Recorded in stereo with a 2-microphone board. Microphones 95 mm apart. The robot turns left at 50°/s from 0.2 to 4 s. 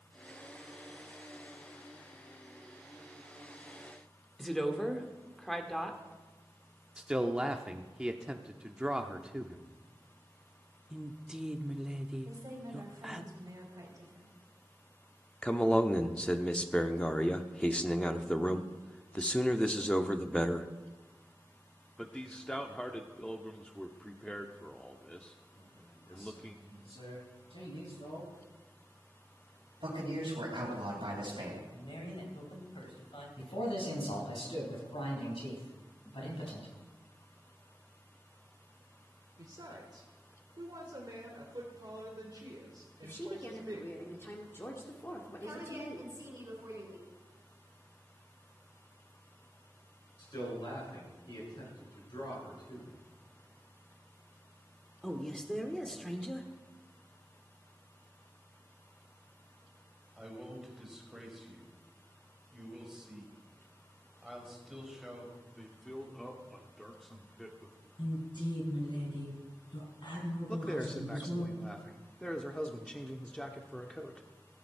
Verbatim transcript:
Is it over? Cried Dot. Still laughing, he attempted to draw her to him. Indeed, milady. Come along then, said Miss Berengaria, hastening out of the room. The sooner this is over, the better. But these stout-hearted pilgrims were prepared for all this, and looking... Sir, please go. Buccaneers were outlawed by the Spain. Before this insult, I stood with grinding teeth, but impotent. Besides, who wants a man a foot taller than she is? If she began to career in the time of George the Fourth, what is it? Come again and see me before you leave. Still laughing, he attempted to draw her to him. Oh, yes, there is, stranger. I won't disgrace you. You will see. I'll still show. They filled up a darksome pit with... Indeed, milady. Look there, said Maximilian, laughing. There is her husband changing his jacket for a coat.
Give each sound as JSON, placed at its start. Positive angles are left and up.
{"t": 4.4, "sound": "a woman speaking", "side_deg": 5, "distance_m": 1.3}
{"t": 7.0, "sound": "a man speaking", "side_deg": -10, "distance_m": 0.7}
{"t": 10.9, "sound": "a woman speaking", "side_deg": -10, "distance_m": 0.7}
{"t": 12.2, "sound": "a woman speaking", "side_deg": -40, "distance_m": 3.0}
{"t": 15.4, "sound": "a man speaking", "side_deg": 10, "distance_m": 0.7}
{"t": 22.0, "sound": "a man speaking", "side_deg": 10, "distance_m": 0.7}
{"t": 25.6, "sound": "a man speaking", "side_deg": 85, "distance_m": 6.0}
{"t": 29.8, "sound": "a man speaking", "side_deg": -55, "distance_m": 3.0}
{"t": 31.7, "sound": "a man speaking", "side_deg": 65, "distance_m": 3.0}
{"t": 33.4, "sound": "a man speaking", "side_deg": 75, "distance_m": 3.5}
{"t": 39.4, "sound": "a woman speaking", "side_deg": -45, "distance_m": 1.5}
{"t": 43.0, "sound": "a woman speaking", "side_deg": 25, "distance_m": 1.4}
{"t": 45.4, "sound": "a woman speaking", "side_deg": -30, "distance_m": 4.5}
{"t": 50.2, "sound": "a man speaking", "side_deg": 50, "distance_m": 6.0}
{"t": 55.0, "sound": "a man speaking", "side_deg": 5, "distance_m": 1.0}
{"t": 60.2, "sound": "a man speaking", "side_deg": -5, "distance_m": 3.0}
{"t": 65.5, "sound": "a man speaking", "side_deg": 5, "distance_m": 1.1}
{"t": 68.0, "sound": "a woman speaking", "side_deg": 55, "distance_m": 5.5}
{"t": 70.5, "sound": "a man speaking", "side_deg": 10, "distance_m": 0.8}